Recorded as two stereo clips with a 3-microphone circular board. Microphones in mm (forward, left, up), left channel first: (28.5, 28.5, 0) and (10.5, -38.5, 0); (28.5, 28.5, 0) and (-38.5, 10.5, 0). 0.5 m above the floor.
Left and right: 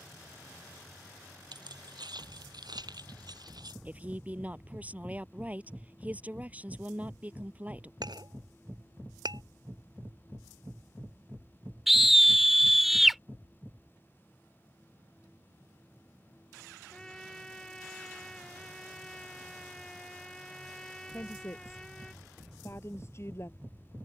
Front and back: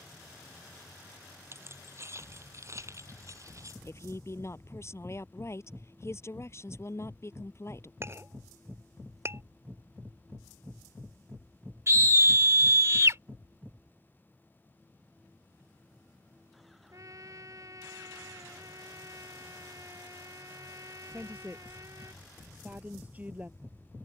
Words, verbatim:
If he be not personally upright, his directions will not be complied with. twenty-six. Sergeant Studler.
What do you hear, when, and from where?
1.5 s keys jangling: 115° right; by 3.8 s 125° right
3.9 s a woman speaking: 35° right
8.0 s a clink: 115° right
11.9 s a scream: 170° left
16.9 s a trumpet: 155° left
21.1 s a woman speaking: 125° left